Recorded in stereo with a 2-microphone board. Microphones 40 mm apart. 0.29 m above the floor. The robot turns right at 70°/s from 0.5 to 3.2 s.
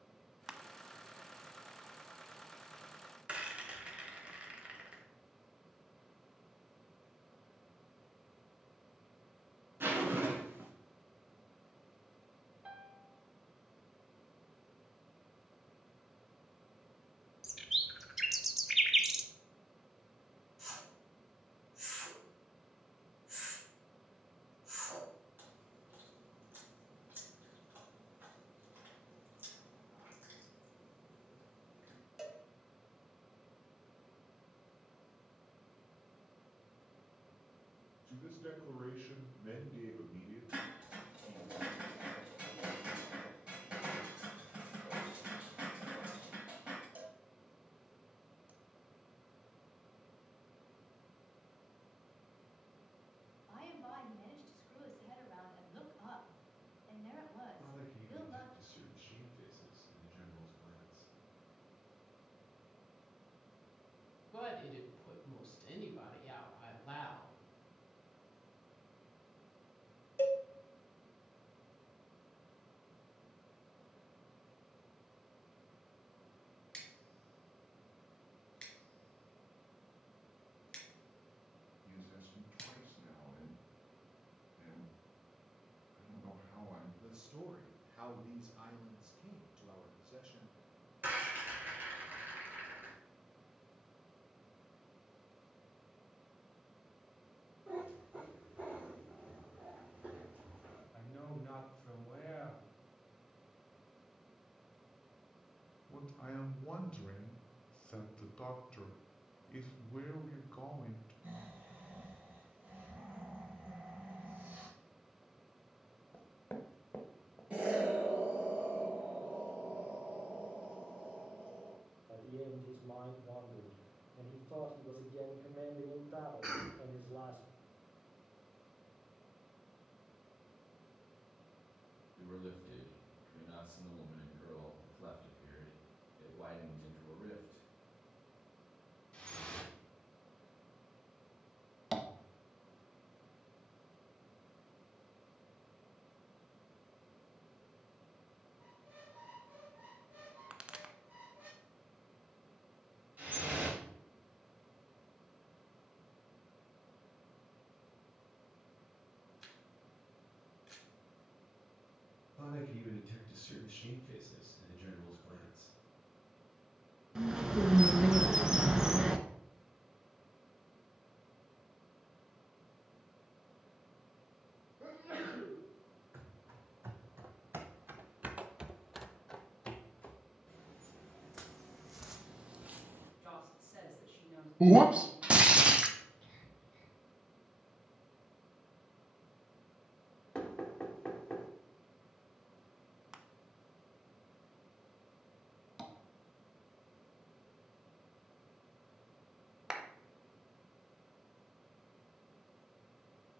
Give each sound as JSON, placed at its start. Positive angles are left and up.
{"t": 0.5, "sound": "crushing", "side_deg": -10, "distance_m": 0.6}
{"t": 3.3, "sound": "a rattle", "side_deg": -30, "distance_m": 1.1}
{"t": 9.8, "sound": "a zipper", "side_deg": -65, "distance_m": 1.6}
{"t": 12.7, "sound": "a piano", "side_deg": -30, "distance_m": 0.6}
{"t": 17.4, "sound": "a bird", "side_deg": -5, "distance_m": 0.6}
{"t": 20.6, "sound": "a whoosh", "side_deg": -5, "distance_m": 2.0}
{"t": 25.4, "sound": "chewing", "side_deg": -60, "distance_m": 2.5}
{"t": 32.2, "sound": "a cowbell", "side_deg": -10, "distance_m": 1.1}
{"t": 38.0, "sound": "a man speaking", "side_deg": -30, "distance_m": 3.5}
{"t": 40.5, "sound": "dishes clattering", "side_deg": -25, "distance_m": 3.0}
{"t": 47.0, "sound": "a cowbell", "side_deg": -40, "distance_m": 1.0}
{"t": 53.5, "sound": "a woman speaking", "side_deg": 5, "distance_m": 1.8}
{"t": 57.6, "sound": "a man speaking", "side_deg": -10, "distance_m": 2.5}
{"t": 64.3, "sound": "a woman speaking", "side_deg": 25, "distance_m": 1.8}
{"t": 70.2, "sound": "a cowbell", "side_deg": 60, "distance_m": 0.6}
{"t": 76.7, "sound": "scissors", "side_deg": 20, "distance_m": 2.5}
{"t": 81.8, "sound": "a man speaking", "side_deg": -40, "distance_m": 3.0}
{"t": 87.0, "sound": "a man speaking", "side_deg": -20, "distance_m": 0.9}
{"t": 91.0, "sound": "a rattle", "side_deg": -55, "distance_m": 3.0}
{"t": 97.7, "sound": "a cat meowing", "side_deg": -40, "distance_m": 3.5}
{"t": 100.9, "sound": "a man speaking", "side_deg": 15, "distance_m": 1.1}
{"t": 105.9, "sound": "a man speaking", "side_deg": 25, "distance_m": 1.1}
{"t": 111.2, "sound": "snoring", "side_deg": -55, "distance_m": 2.5}
{"t": 116.1, "sound": "knocking", "side_deg": 45, "distance_m": 1.0}
{"t": 117.5, "sound": "an explosion", "side_deg": -30, "distance_m": 2.5}
{"t": 122.1, "sound": "a man speaking", "side_deg": -35, "distance_m": 3.5}
{"t": 126.4, "sound": "a cough", "side_deg": -15, "distance_m": 3.0}
{"t": 132.2, "sound": "a man speaking", "side_deg": -35, "distance_m": 3.5}
{"t": 139.1, "sound": "dripping", "side_deg": 25, "distance_m": 1.2}
{"t": 141.9, "sound": "tapping", "side_deg": 0, "distance_m": 0.8}
{"t": 148.6, "sound": "a squeak", "side_deg": -45, "distance_m": 2.0}
{"t": 150.5, "sound": "a pop", "side_deg": -25, "distance_m": 0.5}
{"t": 153.2, "sound": "dripping", "side_deg": -45, "distance_m": 3.5}
{"t": 159.4, "sound": "a camera shutter", "side_deg": 0, "distance_m": 1.4}
{"t": 162.4, "sound": "a man speaking", "side_deg": 10, "distance_m": 2.5}
{"t": 167.2, "sound": "a bird", "side_deg": -15, "distance_m": 0.5}
{"t": 174.8, "sound": "a sneeze", "side_deg": -40, "distance_m": 1.1}
{"t": 176.1, "sound": "running footsteps", "side_deg": -75, "distance_m": 1.3}
{"t": 180.5, "sound": "footsteps", "side_deg": 15, "distance_m": 1.9}
{"t": 183.2, "sound": "a woman speaking", "side_deg": -20, "distance_m": 2.5}
{"t": 184.6, "sound": "breaking glass", "side_deg": -25, "distance_m": 0.6}
{"t": 186.0, "sound": "whispering", "side_deg": 5, "distance_m": 2.5}
{"t": 190.3, "sound": "knocking", "side_deg": 20, "distance_m": 1.2}
{"t": 193.1, "sound": "crushing", "side_deg": -15, "distance_m": 0.6}
{"t": 195.8, "sound": "tapping", "side_deg": 5, "distance_m": 0.9}
{"t": 199.7, "sound": "a clap", "side_deg": -15, "distance_m": 0.7}